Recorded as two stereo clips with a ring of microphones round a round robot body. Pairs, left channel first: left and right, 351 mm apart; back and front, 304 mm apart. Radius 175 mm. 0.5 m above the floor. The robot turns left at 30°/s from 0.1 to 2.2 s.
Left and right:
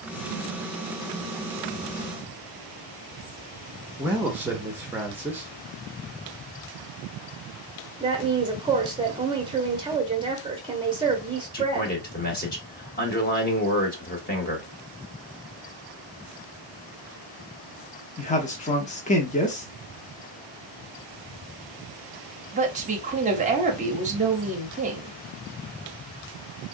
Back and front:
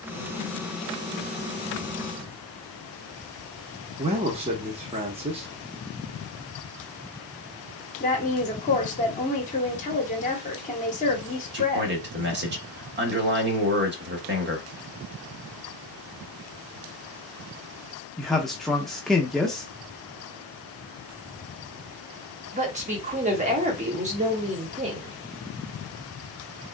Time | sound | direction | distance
4.0 | a man speaking | 15° right | 0.7 m
8.0 | a woman speaking | 150° right | 0.9 m
11.5 | a man speaking | 35° left | 1.2 m
18.2 | a man speaking | 90° left | 0.7 m
22.5 | a woman speaking | 40° right | 0.8 m